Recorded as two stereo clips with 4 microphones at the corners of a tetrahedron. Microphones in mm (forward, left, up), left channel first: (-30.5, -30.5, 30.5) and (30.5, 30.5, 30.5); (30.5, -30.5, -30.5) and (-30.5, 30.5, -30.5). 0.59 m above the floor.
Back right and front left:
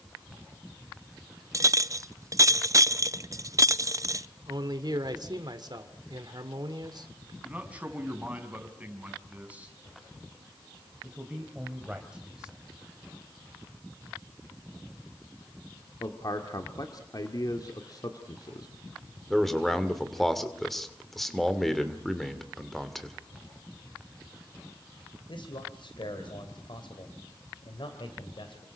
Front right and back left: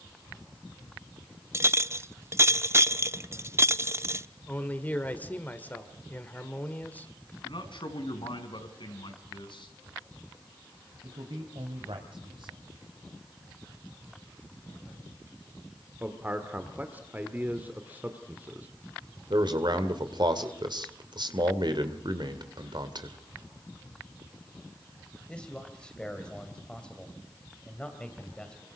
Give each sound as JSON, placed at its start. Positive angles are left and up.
{"t": 1.5, "sound": "a clink", "azimuth_deg": 90, "distance_m": 0.5}
{"t": 4.5, "sound": "a man speaking", "azimuth_deg": 20, "distance_m": 2.5}
{"t": 7.4, "sound": "a man speaking", "azimuth_deg": -30, "distance_m": 4.0}
{"t": 11.0, "sound": "a man speaking", "azimuth_deg": 125, "distance_m": 2.5}
{"t": 16.0, "sound": "a man speaking", "azimuth_deg": -160, "distance_m": 2.0}
{"t": 19.3, "sound": "a man speaking", "azimuth_deg": 140, "distance_m": 2.5}
{"t": 25.3, "sound": "a man speaking", "azimuth_deg": -125, "distance_m": 2.5}